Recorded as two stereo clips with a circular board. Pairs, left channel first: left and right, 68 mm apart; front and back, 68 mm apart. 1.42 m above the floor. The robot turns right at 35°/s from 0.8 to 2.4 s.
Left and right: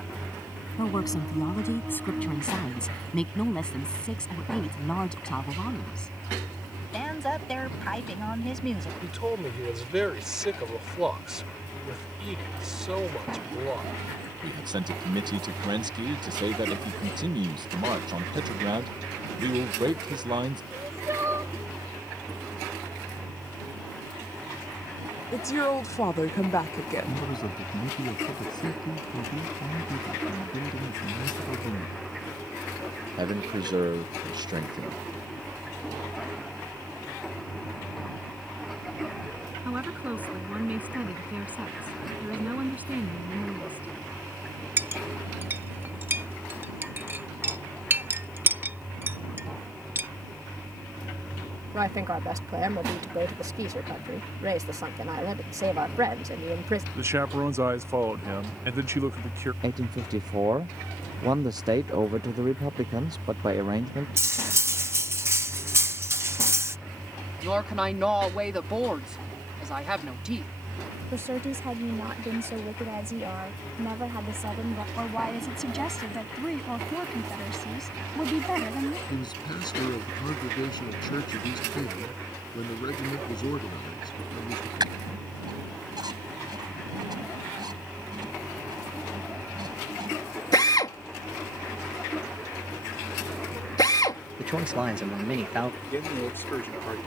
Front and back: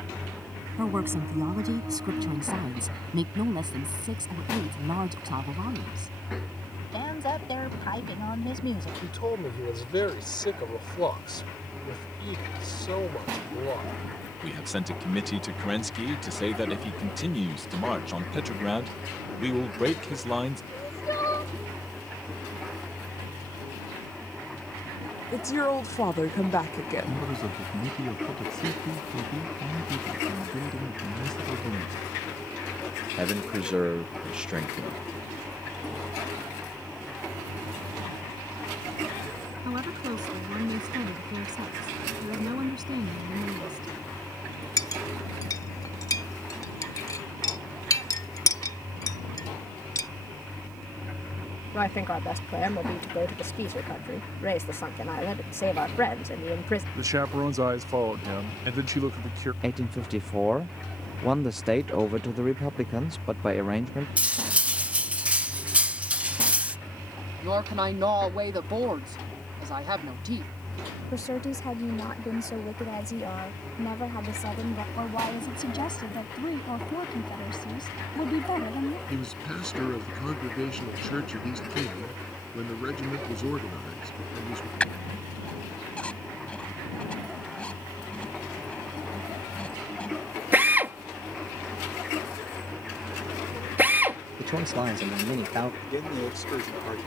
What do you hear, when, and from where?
0.8 s a woman speaking: 110° left; by 6.1 s 165° left
6.9 s a woman speaking: 5° left
9.0 s a man speaking: 10° right
14.4 s a man speaking: 90° right
20.7 s crying: 40° right
25.3 s a woman speaking: 45° left
27.1 s a man speaking: 80° left
33.2 s a man speaking: 100° right
39.6 s a woman speaking: 160° right
44.8 s a clink: 35° right
51.7 s a woman speaking: 55° right
57.0 s a man speaking: 140° right
59.6 s a man speaking: 95° right
64.2 s cutlery clinking: 115° right
67.4 s a woman speaking: 170° right
71.1 s a woman speaking: 40° right
75.0 s a woman speaking: 5° left
79.1 s a man speaking: 80° left
84.8 s a squeak: 75° right
90.5 s a drill: 115° left
94.4 s a man speaking: 165° right
95.8 s a man speaking: 30° left